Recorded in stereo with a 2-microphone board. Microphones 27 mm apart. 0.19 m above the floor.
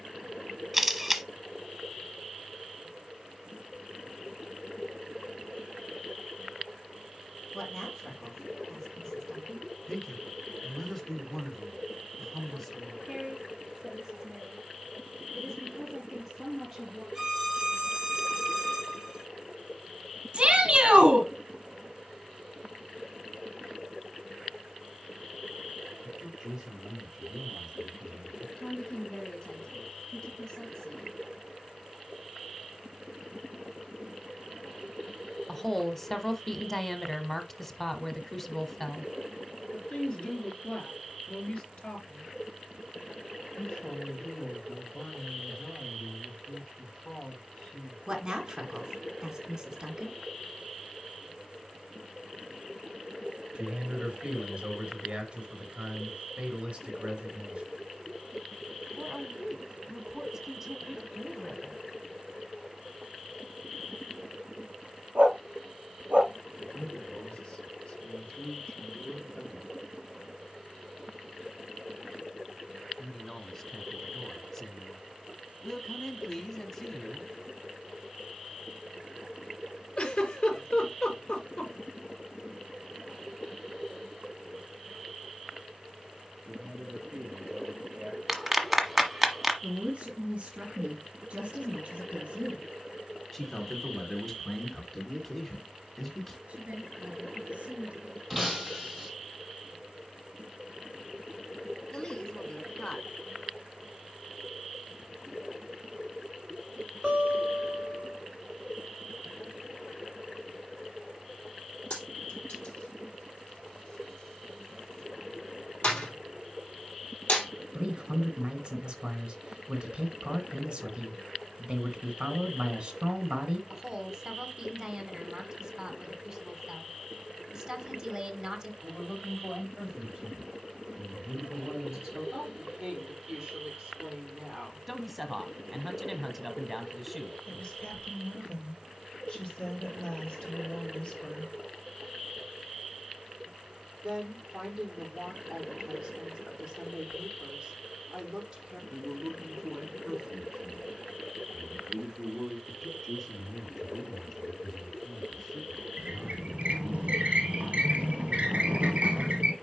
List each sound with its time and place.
0.7 s a camera shutter: 5° right (ahead or behind), 0.7 m
7.5 s a woman speaking: 20° left (ahead or behind), 4.5 m
9.9 s a man speaking: 20° left (ahead or behind), 1.6 m
13.1 s a woman speaking: 5° left (ahead or behind), 3 m
17.1 s a violin: 10° right (ahead or behind), 1.2 m
20.3 s a shout: 40° right (ahead or behind), 1.5 m
26.0 s a man speaking: 15° right (ahead or behind), 5.5 m
28.6 s a woman speaking: 30° left (ahead or behind), 2 m
35.5 s a woman speaking: 15° left (ahead or behind), 1.0 m
39.7 s a woman speaking: 65° left (ahead or behind), 3 m
43.6 s a man speaking: 55° left (ahead or behind), 4.5 m
48.1 s a woman speaking: 20° right (ahead or behind), 2.0 m
53.5 s a man speaking: 35° right (ahead or behind), 3 m
59.0 s a woman speaking: 15° right (ahead or behind), 1.3 m
65.2 s a dog barking: 55° right (ahead or behind), 5 m
66.6 s a man speaking: 60° left (ahead or behind), 3 m
73.0 s a man speaking: 25° left (ahead or behind), 1.0 m
80.0 s a giggle: 60° left (ahead or behind), 3 m
86.4 s a man speaking: 55° right (ahead or behind), 3 m
88.3 s a clap: 5° left (ahead or behind), 1.3 m
89.6 s a woman speaking: 50° right (ahead or behind), 3 m
93.3 s a man speaking: 15° left (ahead or behind), 1.6 m
96.5 s a woman speaking: 45° right (ahead or behind), 3 m
98.3 s breaking glass: 5° left (ahead or behind), 3 m
101.9 s a woman speaking: 40° left (ahead or behind), 1.4 m
107.0 s a guitar: 20° right (ahead or behind), 6.5 m
111.9 s a dropped coin: 80° left, 3 m
117.7 s a man speaking: 30° right (ahead or behind), 2.0 m
123.7 s a woman speaking: 20° right (ahead or behind), 1.7 m
128.8 s a man speaking: 15° right (ahead or behind), 6.5 m
132.3 s a woman speaking: 20° right (ahead or behind), 6 m
134.9 s a man speaking: 5° right (ahead or behind), 1.2 m
137.5 s a woman speaking: 50° left (ahead or behind), 4.5 m
144.0 s a woman speaking: 20° right (ahead or behind), 6 m
148.9 s a man speaking: 10° right (ahead or behind), 2.5 m
152.7 s a man speaking: 15° left (ahead or behind), 2.5 m
156.0 s a squeak: 55° right (ahead or behind), 2.5 m